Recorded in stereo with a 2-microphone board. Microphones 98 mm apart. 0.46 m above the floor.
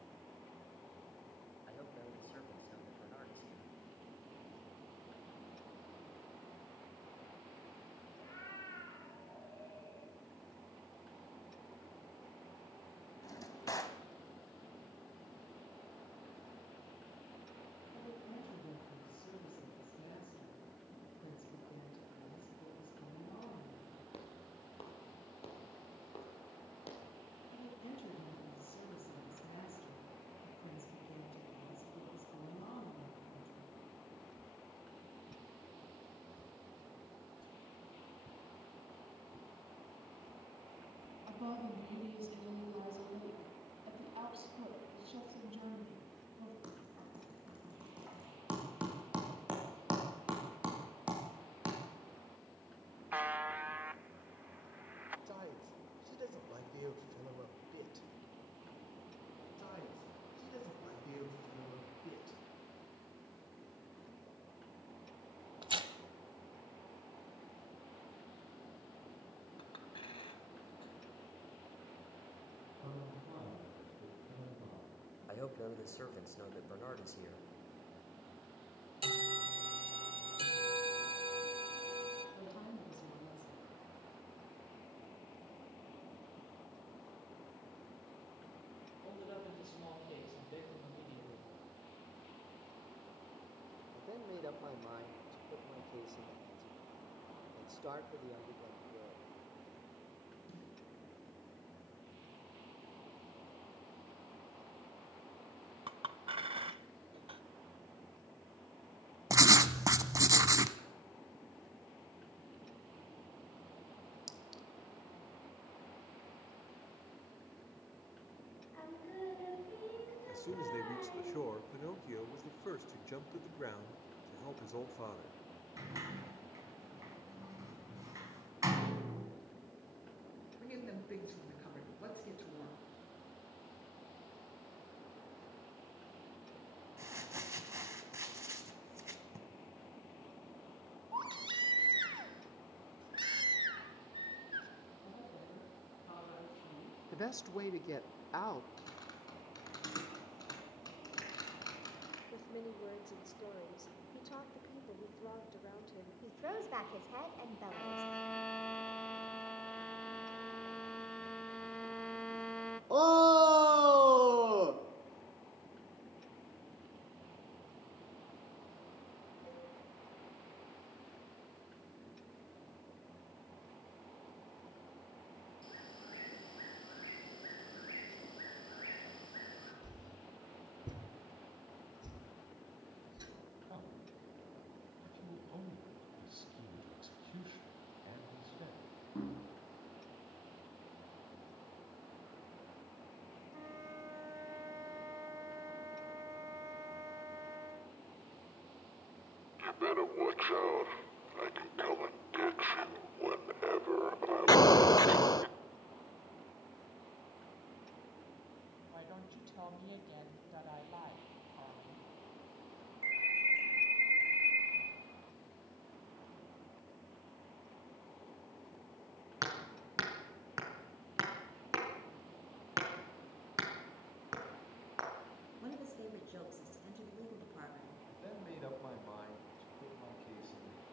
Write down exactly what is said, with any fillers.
I hope none of the servants know that Bernard is here. Above and beauty is Italy lies a lake. At the Alps' foot, the chefs of Germany. Besides, she doesn't like the old fellow a bit. Besides, she doesn't like the old fellow a bit. I hope none of the servants know that Bernard is here. Fold it up into small cakes and bake them immediately. I then made up my mind to put my case in the hands of God and start with the underground world. As soon as they reached the shore, Pinocchio was the first to jump to the ground to help his old father. Bring in them things from the cupboard. Let's get warm. The best way to get out many words and stories. He taught the people who thronged around him. He throws back his head and bellows. Oh! You better watch out. I can come and get you whenever I want. Why don't you tell me again that I lied, Arlen? One of his favorite jokes is to enter the legal department. I then made up my mind to put my case in the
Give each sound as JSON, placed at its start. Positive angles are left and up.
{"t": 1.7, "sound": "a man speaking", "side_deg": 15, "distance_m": 3.0}
{"t": 8.2, "sound": "a cat meowing", "side_deg": 35, "distance_m": 4.5}
{"t": 13.2, "sound": "a drawer", "side_deg": 35, "distance_m": 2.0}
{"t": 17.9, "sound": "a woman speaking", "side_deg": 60, "distance_m": 8.0}
{"t": 24.1, "sound": "footsteps", "side_deg": 85, "distance_m": 5.5}
{"t": 27.5, "sound": "a woman speaking", "side_deg": 75, "distance_m": 6.5}
{"t": 34.4, "sound": "a whoosh", "side_deg": -60, "distance_m": 2.5}
{"t": 41.3, "sound": "a woman speaking", "side_deg": -75, "distance_m": 4.5}
{"t": 46.6, "sound": "typing on a keyboard", "side_deg": -15, "distance_m": 7.5}
{"t": 53.1, "sound": "a buzzer", "side_deg": -15, "distance_m": 0.6}
{"t": 55.3, "sound": "a man speaking", "side_deg": -45, "distance_m": 2.0}
{"t": 59.6, "sound": "a man speaking", "side_deg": 50, "distance_m": 6.0}
{"t": 65.6, "sound": "tearing paper", "side_deg": -55, "distance_m": 1.5}
{"t": 69.6, "sound": "a clink", "side_deg": 65, "distance_m": 1.6}
{"t": 72.8, "sound": "a man speaking", "side_deg": -70, "distance_m": 7.5}
{"t": 75.3, "sound": "a man speaking", "side_deg": 30, "distance_m": 2.5}
{"t": 79.0, "sound": "a bell", "side_deg": -70, "distance_m": 2.5}
{"t": 82.3, "sound": "a woman speaking", "side_deg": 50, "distance_m": 5.0}
{"t": 89.0, "sound": "a man speaking", "side_deg": 50, "distance_m": 10.0}
{"t": 93.9, "sound": "a man speaking", "side_deg": -40, "distance_m": 1.6}
{"t": 100.5, "sound": "a snare drum", "side_deg": 85, "distance_m": 8.5}
{"t": 105.9, "sound": "a clink", "side_deg": -65, "distance_m": 0.7}
{"t": 109.3, "sound": "writing", "side_deg": -35, "distance_m": 1.0}
{"t": 114.3, "sound": "a clink", "side_deg": -5, "distance_m": 1.4}
{"t": 118.7, "sound": "singing", "side_deg": 20, "distance_m": 4.0}
{"t": 120.3, "sound": "a man speaking", "side_deg": 35, "distance_m": 1.2}
{"t": 125.8, "sound": "a sliding door", "side_deg": -35, "distance_m": 4.0}
{"t": 130.6, "sound": "a woman speaking", "side_deg": 15, "distance_m": 6.5}
{"t": 137.0, "sound": "crumpling", "side_deg": -30, "distance_m": 2.0}
{"t": 141.1, "sound": "a baby crying", "side_deg": -55, "distance_m": 1.5}
{"t": 145.0, "sound": "a woman speaking", "side_deg": 75, "distance_m": 5.0}
{"t": 147.1, "sound": "a woman speaking", "side_deg": 40, "distance_m": 0.9}
{"t": 148.8, "sound": "typing on a keyboard", "side_deg": 40, "distance_m": 3.5}
{"t": 152.3, "sound": "a woman speaking", "side_deg": 45, "distance_m": 1.7}
{"t": 156.2, "sound": "a woman speaking", "side_deg": -30, "distance_m": 2.5}
{"t": 157.7, "sound": "a violin", "side_deg": 10, "distance_m": 0.6}
{"t": 162.9, "sound": "a shout", "side_deg": -50, "distance_m": 1.1}
{"t": 169.5, "sound": "a cowbell", "side_deg": 20, "distance_m": 4.5}
{"t": 175.6, "sound": "a bird", "side_deg": 55, "distance_m": 3.0}
{"t": 179.8, "sound": "a whoosh", "side_deg": -45, "distance_m": 3.5}
{"t": 183.7, "sound": "a man speaking", "side_deg": -60, "distance_m": 3.5}
{"t": 189.2, "sound": "knocking", "side_deg": 75, "distance_m": 10.0}
{"t": 193.5, "sound": "a flute", "side_deg": -35, "distance_m": 1.0}
{"t": 199.6, "sound": "laughter", "side_deg": -20, "distance_m": 0.8}
{"t": 204.5, "sound": "an explosion", "side_deg": 40, "distance_m": 0.6}
{"t": 208.9, "sound": "a woman speaking", "side_deg": -50, "distance_m": 3.0}
{"t": 213.0, "sound": "an alarm", "side_deg": 80, "distance_m": 8.5}
{"t": 219.4, "sound": "hammering", "side_deg": -35, "distance_m": 4.5}
{"t": 225.6, "sound": "a woman speaking", "side_deg": -25, "distance_m": 5.0}
{"t": 228.1, "sound": "a man speaking", "side_deg": 10, "distance_m": 4.0}